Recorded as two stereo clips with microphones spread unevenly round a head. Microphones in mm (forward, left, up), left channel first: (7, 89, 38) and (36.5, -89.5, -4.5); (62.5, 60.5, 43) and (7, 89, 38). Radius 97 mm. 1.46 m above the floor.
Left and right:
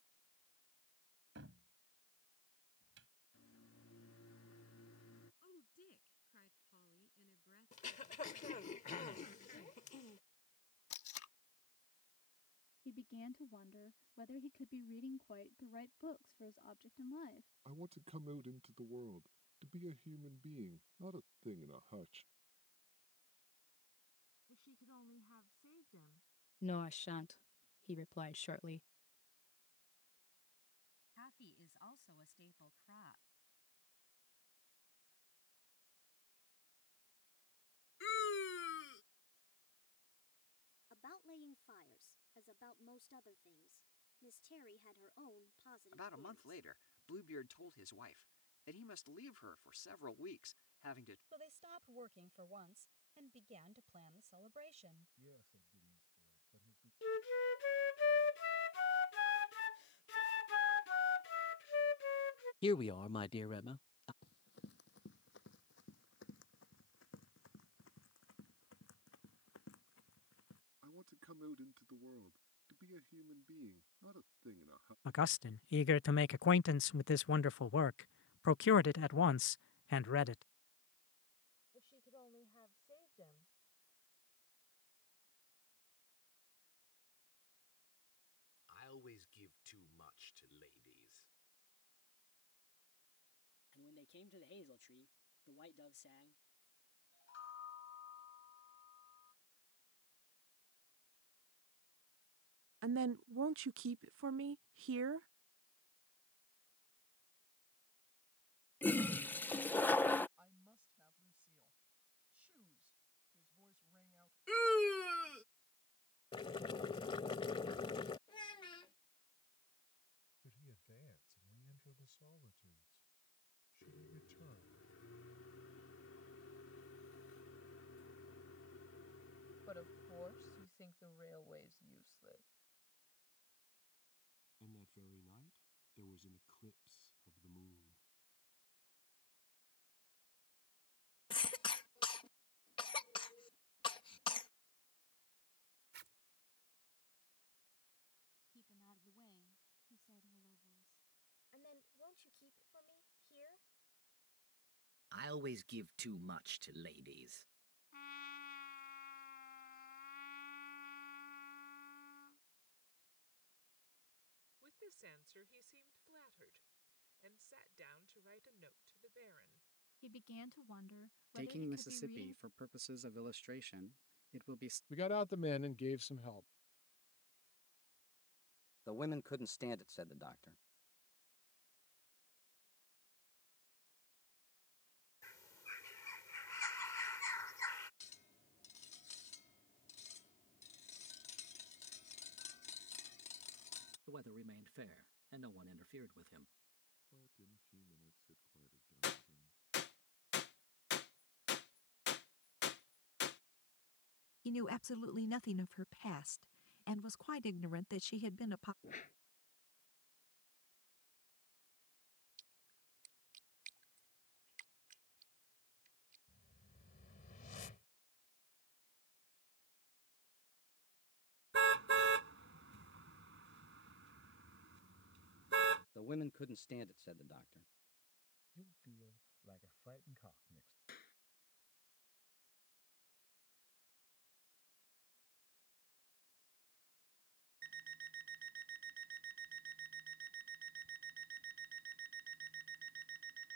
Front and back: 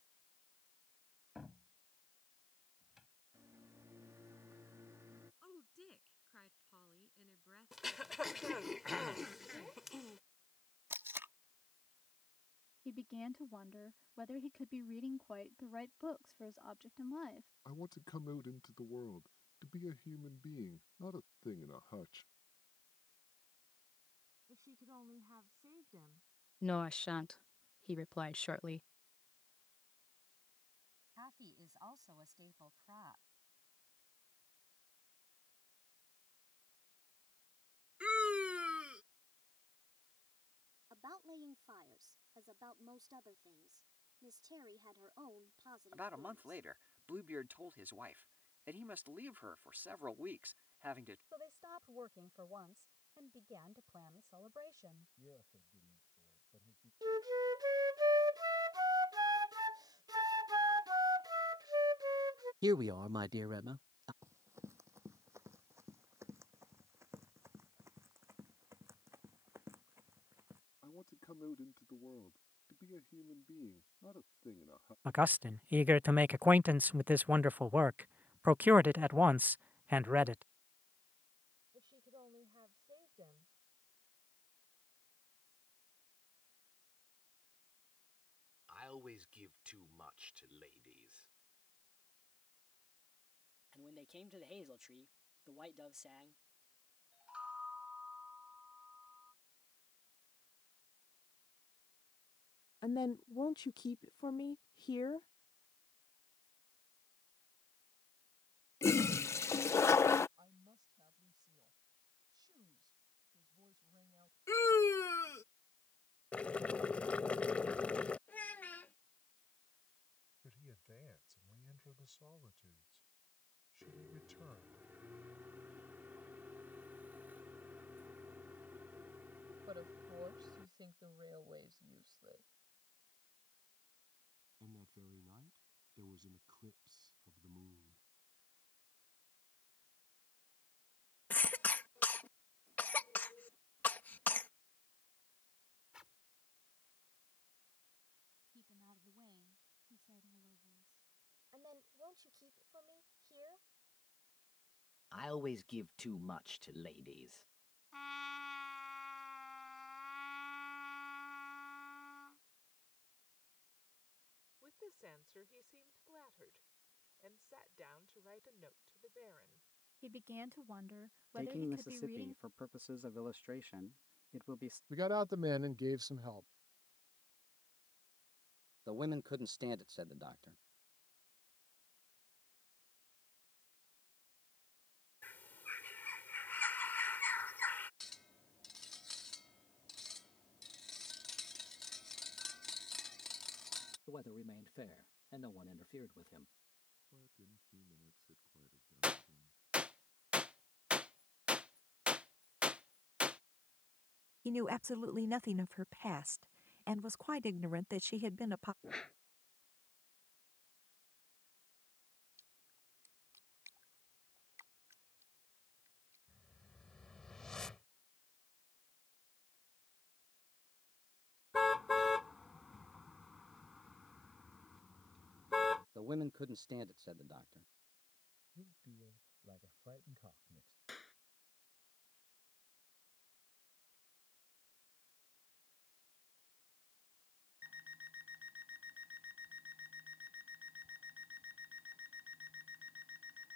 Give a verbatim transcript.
Oh, Dick, cried Polly in a breath. He began to wonder whether he could be reading quite the right books for his object in life. I want to come out into the world, to be a human being, not a thing in a hutch. If she could only have saved him. No, I shan't, he replied shortly. Coffee is also a staple crop. About laying fires, as about most other things, Miss Terry had her own positive About a points. month later, Bluebeard told his wife that he must leave her for several weeks, having to... So they stopped working for once and began to plan the celebration. Yes, said Gideon's boy, but his... Here we are, my dear Emma. I want to come out into the world, to be a human being, not a thing in a hut. Augustine, eager to make acquaintance with this wonderful work, procured it at once and read it. If she could only have saved him. I always give too much to ladies. And when they came to the hazel tree, the white dove sang, And then won't you keep it for me here? I must have Lucille. Choose. His voice rang out. Should he advance and re-enter the solitudes? Should he return? But of course you think the railway's useless. And that very night, there was an eclipse of the moon. Keep him out of the way, he said in a low voice. And then won't you keep it for me here? I always give too much to ladies. With this answer he seemed flattered, and sat down to write a note to the Baron. He began to wonder whether Taking he could Mississippi be reading... for purposes of illustration, it will be... We got out the men and gave some help. The women couldn't stand it, said the doctor. The weather remained fair, and no one interfered with him. But in a few minutes it quieted down again. He knew absolutely nothing of her past, and was quite ignorant that she had been a pop... The women couldn't stand it, said the doctor. You feel like a frightened cock next.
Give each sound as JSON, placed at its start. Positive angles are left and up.
{"t": 1.4, "sound": "a cupboard door", "azimuth_deg": -115}
{"t": 3.3, "sound": "a microwave", "azimuth_deg": 110}
{"t": 5.4, "sound": "a woman speaking", "azimuth_deg": 55}
{"t": 7.7, "sound": "throat clearing", "azimuth_deg": 65}
{"t": 10.9, "sound": "tape being pulled", "azimuth_deg": 100}
{"t": 12.8, "sound": "a woman speaking", "azimuth_deg": 55}
{"t": 17.6, "sound": "a man speaking", "azimuth_deg": -25}
{"t": 24.5, "sound": "a woman speaking", "azimuth_deg": 120}
{"t": 26.6, "sound": "a woman speaking", "azimuth_deg": 50}
{"t": 31.2, "sound": "a woman speaking", "azimuth_deg": 135}
{"t": 38.0, "sound": "a scream", "azimuth_deg": 80}
{"t": 40.9, "sound": "a woman speaking", "azimuth_deg": 145}
{"t": 45.9, "sound": "a man speaking", "azimuth_deg": 90}
{"t": 51.3, "sound": "a woman speaking", "azimuth_deg": -140}
{"t": 55.2, "sound": "a man speaking", "azimuth_deg": -110}
{"t": 57.0, "sound": "a flute", "azimuth_deg": 135}
{"t": 62.6, "sound": "a man speaking", "azimuth_deg": 165}
{"t": 64.2, "sound": "running footsteps", "azimuth_deg": 115}
{"t": 70.8, "sound": "a man speaking", "azimuth_deg": -85}
{"t": 75.0, "sound": "a man speaking", "azimuth_deg": 85}
{"t": 81.7, "sound": "a woman speaking", "azimuth_deg": 165}
{"t": 88.7, "sound": "a man speaking", "azimuth_deg": 80}
{"t": 93.7, "sound": "a man speaking", "azimuth_deg": 70}
{"t": 97.1, "sound": "a chime", "azimuth_deg": 80}
{"t": 102.8, "sound": "a woman speaking", "azimuth_deg": -60}
{"t": 108.8, "sound": "a toilet flushing", "azimuth_deg": 20}
{"t": 110.4, "sound": "a woman speaking", "azimuth_deg": -165}
{"t": 114.5, "sound": "a scream", "azimuth_deg": 10}
{"t": 116.3, "sound": "boiling", "azimuth_deg": 40}
{"t": 118.3, "sound": "a child speaking", "azimuth_deg": 35}
{"t": 120.4, "sound": "a man speaking", "azimuth_deg": 65}
{"t": 123.8, "sound": "a microwave", "azimuth_deg": 90}
{"t": 129.7, "sound": "a woman speaking", "azimuth_deg": 175}
{"t": 134.6, "sound": "a man speaking", "azimuth_deg": 160}
{"t": 141.3, "sound": "a cough", "azimuth_deg": 35}
{"t": 145.9, "sound": "a zipper", "azimuth_deg": -120}
{"t": 148.5, "sound": "a woman speaking", "azimuth_deg": 170}
{"t": 151.5, "sound": "a woman speaking", "azimuth_deg": 140}
{"t": 155.1, "sound": "a man speaking", "azimuth_deg": -115}
{"t": 157.9, "sound": "a trumpet", "azimuth_deg": 60}
{"t": 164.6, "sound": "a woman speaking", "azimuth_deg": -120}
{"t": 170.0, "sound": "a woman speaking", "azimuth_deg": 100}
{"t": 171.3, "sound": "a man speaking", "azimuth_deg": -125}
{"t": 174.9, "sound": "a man speaking", "azimuth_deg": 160}
{"t": 178.9, "sound": "a man speaking", "azimuth_deg": 175}
{"t": 185.2, "sound": "a bird", "azimuth_deg": 30}
{"t": 188.0, "sound": "a clink", "azimuth_deg": 55}
{"t": 194.1, "sound": "a man speaking", "azimuth_deg": -65}
{"t": 197.1, "sound": "a man speaking", "azimuth_deg": 160}
{"t": 199.0, "sound": "a gunshot", "azimuth_deg": 80}
{"t": 204.4, "sound": "a woman speaking", "azimuth_deg": 100}
{"t": 208.8, "sound": "a whoosh", "azimuth_deg": 50}
{"t": 212.4, "sound": "a splash", "azimuth_deg": -135}
{"t": 216.3, "sound": "a whoosh", "azimuth_deg": 55}
{"t": 221.5, "sound": "a car horn", "azimuth_deg": -115}
{"t": 225.9, "sound": "a man speaking", "azimuth_deg": 150}
{"t": 228.6, "sound": "a man speaking", "azimuth_deg": 180}
{"t": 230.9, "sound": "a clap", "azimuth_deg": 65}
{"t": 237.6, "sound": "an alarm clock", "azimuth_deg": -125}